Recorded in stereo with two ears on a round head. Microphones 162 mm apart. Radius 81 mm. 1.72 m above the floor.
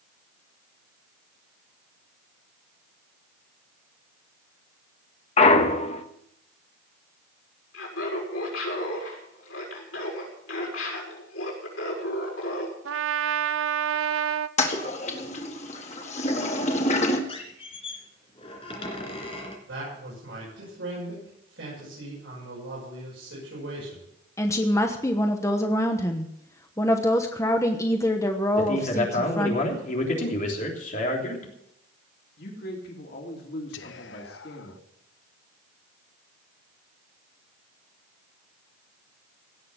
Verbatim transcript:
That was my dithyrambic fantasy on the loveliest situation. And she must be one of those around him, one of those crowding either the The row of thief had not seats in found what he front. wanted. He would continue his search, I argued. You great people always lose something by scandal.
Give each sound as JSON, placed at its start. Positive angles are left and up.
{"t": 5.4, "sound": "a clunk", "side_deg": 35, "distance_m": 1.1}
{"t": 7.7, "sound": "laughter", "side_deg": 80, "distance_m": 6.0}
{"t": 12.8, "sound": "a trumpet", "side_deg": -80, "distance_m": 0.6}
{"t": 14.6, "sound": "a toilet flushing", "side_deg": 40, "distance_m": 1.6}
{"t": 17.3, "sound": "a squeak", "side_deg": 30, "distance_m": 2.5}
{"t": 19.7, "sound": "a man speaking", "side_deg": -75, "distance_m": 6.5}
{"t": 24.4, "sound": "a woman speaking", "side_deg": 15, "distance_m": 1.0}
{"t": 28.6, "sound": "a man speaking", "side_deg": 45, "distance_m": 3.5}
{"t": 32.4, "sound": "a man speaking", "side_deg": 55, "distance_m": 2.5}
{"t": 33.7, "sound": "whispering", "side_deg": 75, "distance_m": 1.0}